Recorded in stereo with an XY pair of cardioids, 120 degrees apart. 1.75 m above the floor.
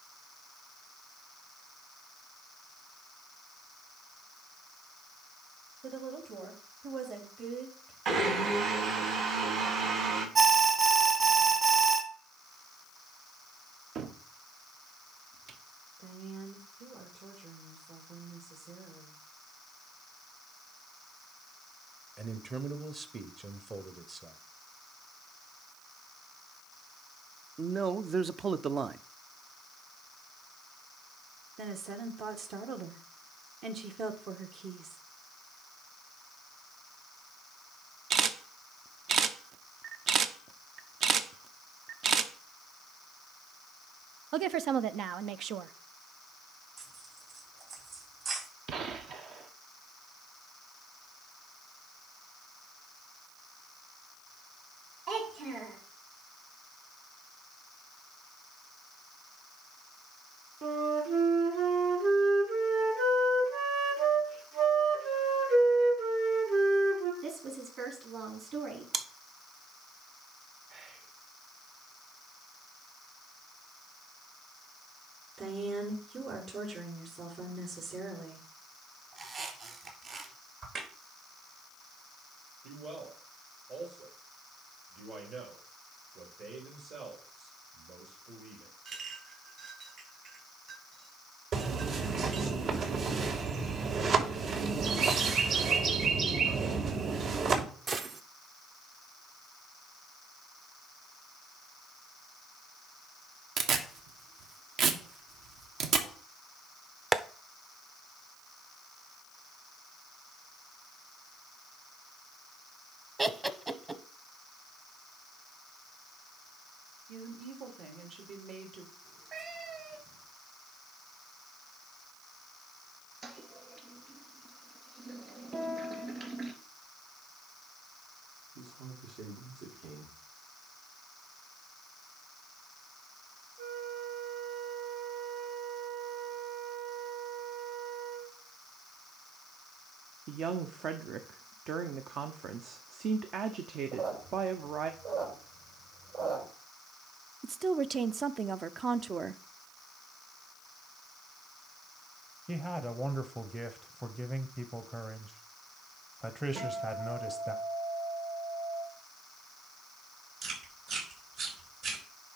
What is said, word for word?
For the little dwarf, who was a good Diane, you are torturing yourself unnecessarily. An interminable speech unfolded itself. No, there's a pull at the line. Then a sudden thought startled her, and she felt for her keys. I'll give her some of it now and make sure. Enter. This was his first long story. Diane, you are torturing yourself unnecessarily. Be well. Also, do I know what they themselves most believe in? He's an evil thing and should be made to... It's hard to say whence it came. Young Frederick, during the conference, seemed agitated by a variety... It still retained something of her contour. He had a wonderful gift for giving people courage. Patricius had noticed that.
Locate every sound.
5.8 s a woman speaking: 50° right, 4 m
8.1 s a blender: 70° right, 5.5 m
10.3 s an alarm: 35° right, 2.0 m
13.9 s a cupboard door: 60° right, 1.1 m
16.0 s a woman speaking: 55° right, 3 m
22.2 s a man speaking: 30° right, 1.1 m
27.6 s a man speaking: 35° right, 0.5 m
31.6 s a woman speaking: 55° right, 1.5 m
38.1 s a camera shutter: 55° right, 0.8 m
44.3 s a woman speaking: 65° right, 0.6 m
46.8 s tearing paper: 50° right, 4.5 m
48.7 s a gunshot: 60° right, 1.1 m
55.1 s a child speaking: 65° right, 4.5 m
60.6 s a flute: 60° right, 2.5 m
67.2 s a woman speaking: 45° right, 4.5 m
68.9 s chewing: 55° right, 1.1 m
70.7 s whispering: 55° right, 2 m
75.4 s a woman speaking: 45° right, 5.5 m
79.1 s a squeak: 35° right, 3 m
80.6 s a crack: 55° right, 3 m
82.6 s a man speaking: 55° right, 3.5 m
88.8 s a clink: 45° right, 4.5 m
91.5 s a bird: 65° right, 5.5 m
97.9 s a gunshot: 40° right, 1.0 m
103.6 s tearing paper: 65° right, 1.5 m
107.1 s tapping: 25° right, 0.7 m
113.2 s laughter: 15° right, 1.1 m
117.1 s a woman speaking: 60° right, 3 m
119.0 s a cat meowing: 50° right, 5 m
123.2 s a toilet flushing: 30° right, 2.5 m
125.5 s a piano: 25° right, 1.6 m
128.6 s a man speaking: 70° right, 2.5 m
133.6 s a flute: 60° right, 1.0 m
140.3 s a woman speaking: 55° right, 0.8 m
143.9 s a squeak: 55° right, 5.5 m
147.4 s a woman speaking: 35° right, 0.6 m
152.5 s a man speaking: 10° right, 0.8 m
156.6 s a guitar: 55° right, 4 m
160.4 s chewing: 65° right, 4 m